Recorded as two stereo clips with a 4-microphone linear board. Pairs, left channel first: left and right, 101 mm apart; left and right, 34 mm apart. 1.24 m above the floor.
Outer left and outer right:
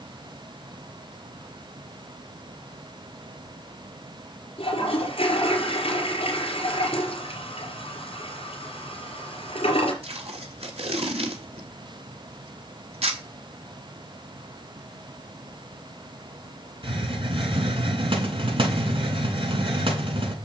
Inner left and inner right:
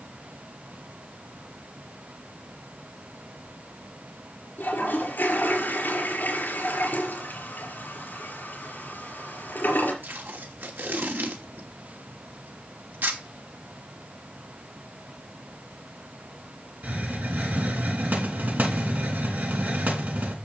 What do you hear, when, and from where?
4.6 s a toilet flushing: 70° left (ahead or behind), 4.5 m
10.0 s tape being pulled: 85° right, 2.5 m
16.8 s a hiss: 60° right (ahead or behind), 2.5 m